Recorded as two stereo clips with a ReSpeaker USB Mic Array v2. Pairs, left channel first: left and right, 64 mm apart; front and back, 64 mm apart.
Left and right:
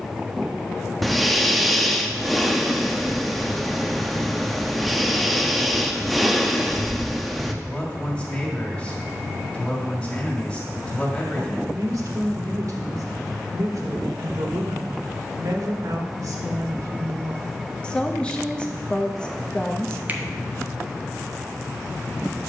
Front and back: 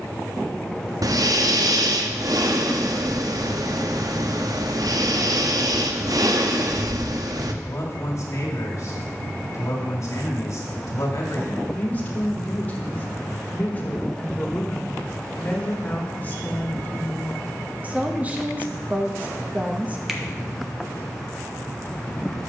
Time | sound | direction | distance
1.0 | breathing | straight behind | 0.6 m
7.6 | a man speaking | 20° left | 1.8 m
11.7 | a woman speaking | 65° right | 1.4 m
17.8 | a woman speaking | 145° left | 0.6 m
20.1 | a finger snap | 100° right | 0.8 m